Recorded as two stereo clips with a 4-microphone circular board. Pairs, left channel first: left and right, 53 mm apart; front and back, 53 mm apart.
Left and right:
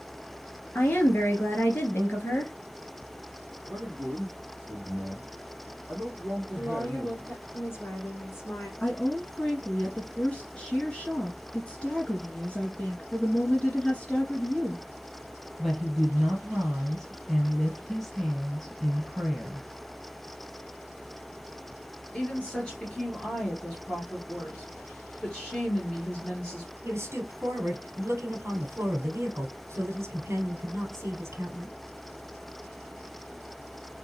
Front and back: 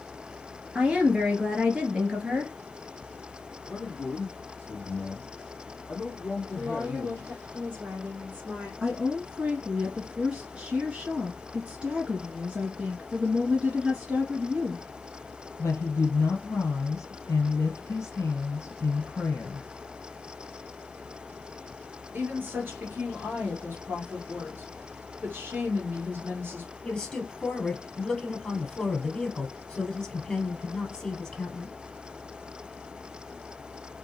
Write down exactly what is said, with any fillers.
I am very glad I did think of her. Very good, said Ned. I don't want to hear you. Looked up from his writing and smiled. I own frankly at the first sheer shock it staggered me, as I think, for the moment it has staggered you. But he did not rise and lift his hands in prayer. Even such became I at those proffered words, but shame in me his menaces. He was stooped forward, looking upon the floor of the vehicle, so that his companion could not see his countenance.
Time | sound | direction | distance
0.8 | a woman speaking | 120° left | 1.7 m
3.7 | a man speaking | 35° right | 2 m
6.6 | a woman speaking | 120° left | 2.0 m
8.8 | a woman speaking | 130° left | 1.7 m
15.6 | a woman speaking | straight ahead | 2 m
22.1 | a woman speaking | 150° left | 2 m
26.8 | a woman speaking | 70° right | 1.9 m